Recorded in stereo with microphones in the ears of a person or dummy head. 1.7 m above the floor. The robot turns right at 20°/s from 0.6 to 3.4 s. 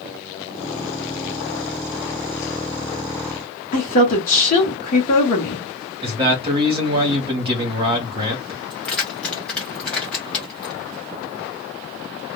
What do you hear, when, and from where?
3.7 s a woman speaking: 50° left (ahead or behind), 1.0 m
6.0 s a man speaking: 25° right (ahead or behind), 1.3 m
8.7 s keys jangling: 5° left (ahead or behind), 0.7 m